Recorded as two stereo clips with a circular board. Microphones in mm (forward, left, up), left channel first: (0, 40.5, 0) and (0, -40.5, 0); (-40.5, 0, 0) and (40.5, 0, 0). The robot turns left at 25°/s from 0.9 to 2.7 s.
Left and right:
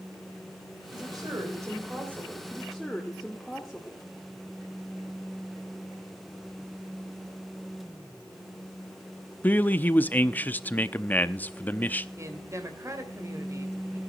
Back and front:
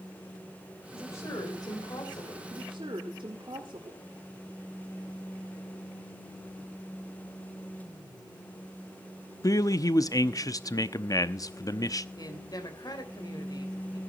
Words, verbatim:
It's absurd. It's impossible. It's absurd. It's impossible. Clearly he was anxious to make amends for the mission. In democratic communities,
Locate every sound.
0.9 s a woman speaking: 125° right, 3.5 m; by 2.4 s 160° right, 3.5 m
2.5 s a woman speaking: 5° left, 1.7 m; by 4.0 s straight ahead, 1.7 m
9.4 s a man speaking: 155° left, 0.7 m
12.2 s a man speaking: 140° right, 2.5 m